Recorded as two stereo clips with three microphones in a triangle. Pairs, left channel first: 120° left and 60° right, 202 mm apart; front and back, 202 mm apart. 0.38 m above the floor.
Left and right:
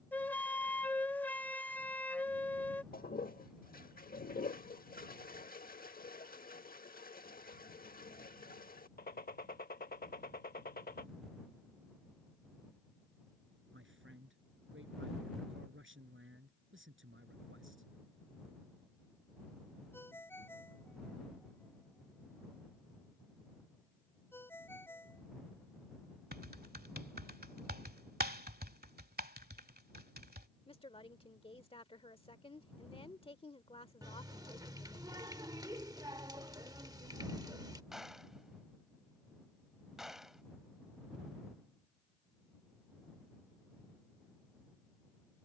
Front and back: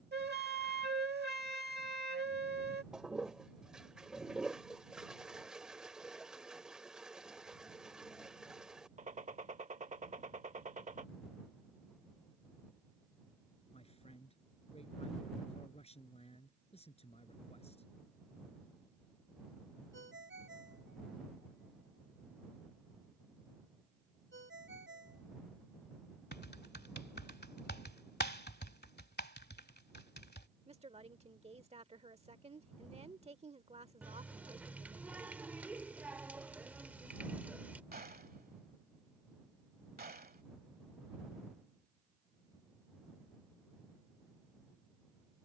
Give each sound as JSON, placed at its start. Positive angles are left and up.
{"t": 0.1, "sound": "a flute", "azimuth_deg": -160}
{"t": 2.9, "sound": "a toilet flushing", "azimuth_deg": 95}
{"t": 9.0, "sound": "a gunshot", "azimuth_deg": 140}
{"t": 13.7, "sound": "a man speaking", "azimuth_deg": -60}
{"t": 19.9, "sound": "a ringtone", "azimuth_deg": -160}
{"t": 26.3, "sound": "typing on a keyboard", "azimuth_deg": -25}
{"t": 30.7, "sound": "a woman speaking", "azimuth_deg": 155}
{"t": 34.0, "sound": "a running tap", "azimuth_deg": -105}
{"t": 37.9, "sound": "a gunshot", "azimuth_deg": -145}